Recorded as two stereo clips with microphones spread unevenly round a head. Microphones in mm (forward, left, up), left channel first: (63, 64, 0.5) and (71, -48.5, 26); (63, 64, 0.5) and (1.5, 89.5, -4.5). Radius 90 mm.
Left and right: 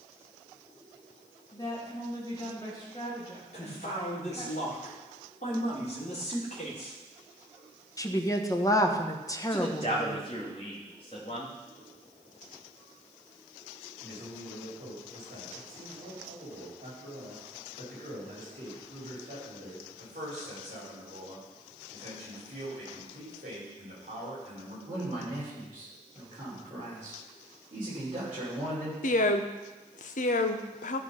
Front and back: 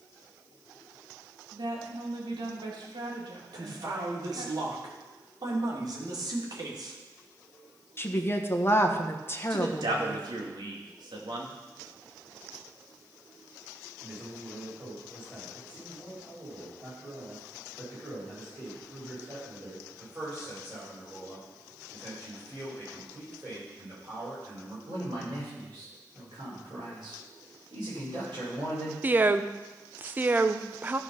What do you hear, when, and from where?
1.5 s a woman speaking: 165° left, 2 m
3.5 s a man speaking: 140° left, 3 m
8.0 s a woman speaking: 30° left, 1.3 m
9.5 s a man speaking: 160° left, 2.5 m
14.0 s a man speaking: 130° right, 4.5 m
20.0 s a man speaking: 130° right, 4.5 m
24.9 s a man speaking: 150° right, 5.5 m
29.0 s a woman speaking: 95° left, 0.8 m